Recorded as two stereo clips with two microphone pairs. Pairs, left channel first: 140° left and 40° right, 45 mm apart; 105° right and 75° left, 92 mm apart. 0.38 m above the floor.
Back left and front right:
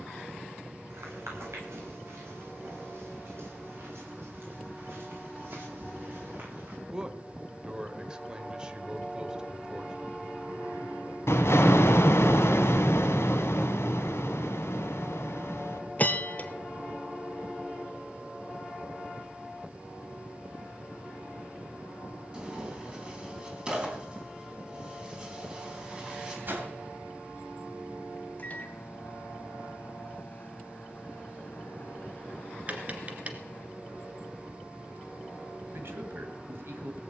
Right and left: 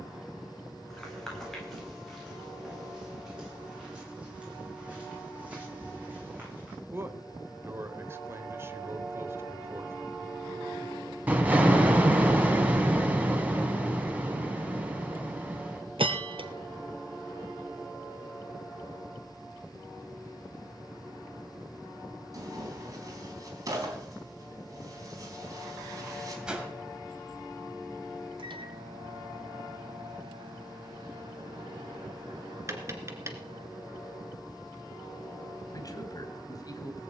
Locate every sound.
0.9 s footsteps: 20° right, 9.5 m; by 6.8 s 5° left, 12 m
6.9 s a man speaking: 25° left, 1.1 m
11.3 s an explosion: 145° left, 2 m
16.0 s a bell: 85° left, 1.3 m
22.3 s tearing paper: 25° left, 3.5 m
26.5 s a whoosh: 5° right, 3 m
28.4 s a microwave: 85° left, 1.6 m
32.7 s tapping: 15° left, 1.8 m
35.7 s a man speaking: 65° right, 2.5 m